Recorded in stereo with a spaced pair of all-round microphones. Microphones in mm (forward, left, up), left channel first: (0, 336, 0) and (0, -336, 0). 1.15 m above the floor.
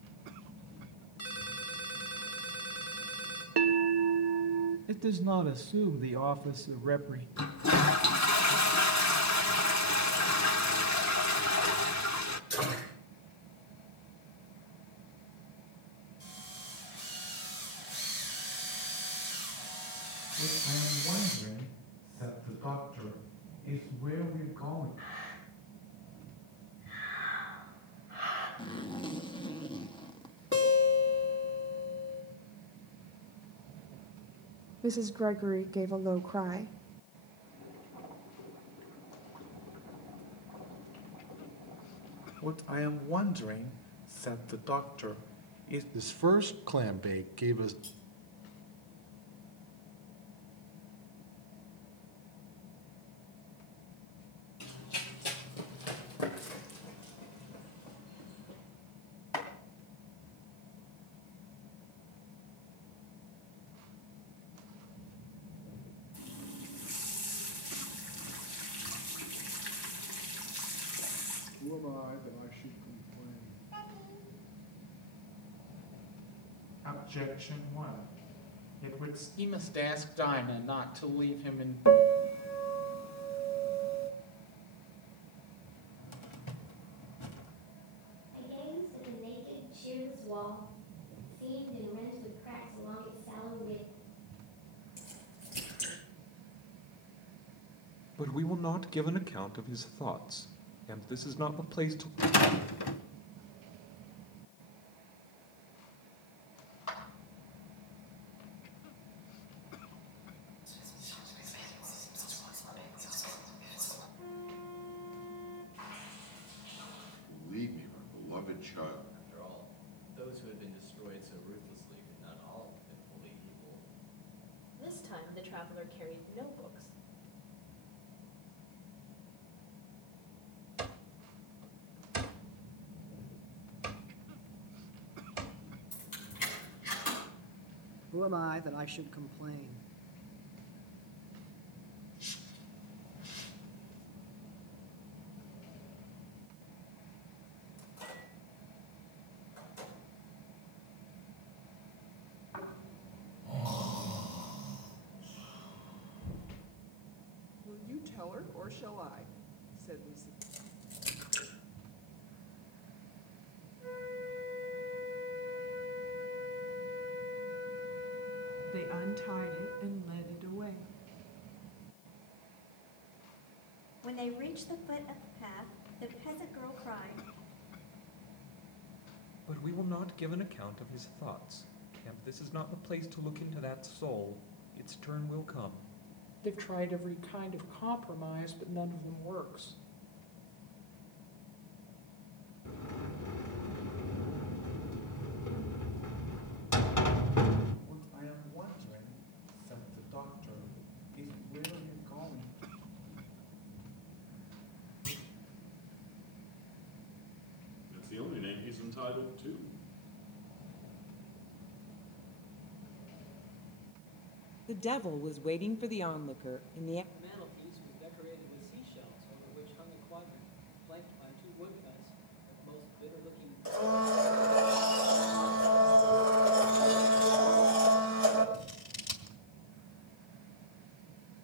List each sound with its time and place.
1.2 s a ringtone: 20° left (ahead or behind), 2.5 m
3.6 s a bell: 40° right (ahead or behind), 0.6 m
4.9 s a man speaking: 40° right (ahead or behind), 0.6 m
7.4 s a toilet flushing: 25° left (ahead or behind), 0.8 m
12.5 s a splash: 65° left (ahead or behind), 8.5 m
16.2 s a drill: 65° left (ahead or behind), 8.5 m
20.4 s a man speaking: 75° left (ahead or behind), 8.5 m
25.0 s breathing: 50° left (ahead or behind), 7.5 m
28.6 s a zipper: 5° left (ahead or behind), 0.8 m
30.5 s a guitar: 15° left (ahead or behind), 2.5 m
34.8 s a woman speaking: 5° right (ahead or behind), 0.9 m
37.4 s boiling: 35° left (ahead or behind), 5.5 m
42.4 s a man speaking: 70° left (ahead or behind), 1.6 m
45.9 s a man speaking: 35° right (ahead or behind), 0.8 m
47.8 s cutlery clinking: 45° left (ahead or behind), 2 m
54.6 s running footsteps: 25° left (ahead or behind), 1.8 m; by 58.6 s 80° left, 6 m
59.3 s chopping: 40° left (ahead or behind), 2.5 m
66.1 s a running tap: 35° left (ahead or behind), 2.5 m
71.6 s a man speaking: 30° left (ahead or behind), 1.7 m
73.7 s a child speaking: 40° left (ahead or behind), 5.5 m
76.8 s a man speaking: 70° left (ahead or behind), 8 m
79.4 s a woman speaking: 60° left (ahead or behind), 2 m
81.8 s a piano: 25° left (ahead or behind), 1.1 m
85.6 s a cupboard door: 45° left (ahead or behind), 1.7 m
88.3 s a woman speaking: 60° left (ahead or behind), 9.5 m
95.0 s a crack: 85° left, 9 m
98.2 s a man speaking: 5° left (ahead or behind), 1.1 m
102.2 s a rattle: 35° left (ahead or behind), 1.0 m
106.9 s a clap: 80° left, 4.5 m
110.7 s whispering: 70° left (ahead or behind), 6 m
114.2 s a flute: 75° left (ahead or behind), 3.5 m
115.7 s dripping: 85° left, 9.5 m
117.3 s a man speaking: 25° left (ahead or behind), 3 m
119.1 s a man speaking: 85° left, 8.5 m
124.8 s a woman speaking: 80° left, 4 m
130.8 s an alarm clock: 65° right (ahead or behind), 1.4 m
135.9 s keys jangling: 80° left, 7 m
138.1 s a man speaking: 25° right (ahead or behind), 0.6 m
142.2 s a whoosh: 70° left (ahead or behind), 2.5 m
147.8 s a microwave: 85° left, 4.5 m
152.5 s snoring: 70° left (ahead or behind), 8 m
157.7 s a woman speaking: 5° right (ahead or behind), 1.9 m
160.4 s a crack: 75° left (ahead or behind), 2 m
163.8 s a flute: 85° left, 9.5 m
168.7 s a woman speaking: 25° right (ahead or behind), 1.9 m
174.0 s a woman speaking: 40° left (ahead or behind), 3 m
179.5 s a man speaking: 60° left (ahead or behind), 0.9 m
186.4 s a woman speaking: 65° left (ahead or behind), 2 m
192.7 s a sliding door: 25° left (ahead or behind), 1.4 m
197.8 s a man speaking: 15° left (ahead or behind), 7 m
201.6 s a finger snap: 40° left (ahead or behind), 1.5 m
205.1 s a clunk: 45° left (ahead or behind), 3 m
207.9 s a man speaking: 60° left (ahead or behind), 8 m
214.7 s a woman speaking: 10° left (ahead or behind), 0.6 m
217.1 s a man speaking: 80° left, 4 m
223.7 s a blender: 35° left (ahead or behind), 4.5 m
228.5 s scissors: 35° left (ahead or behind), 1.6 m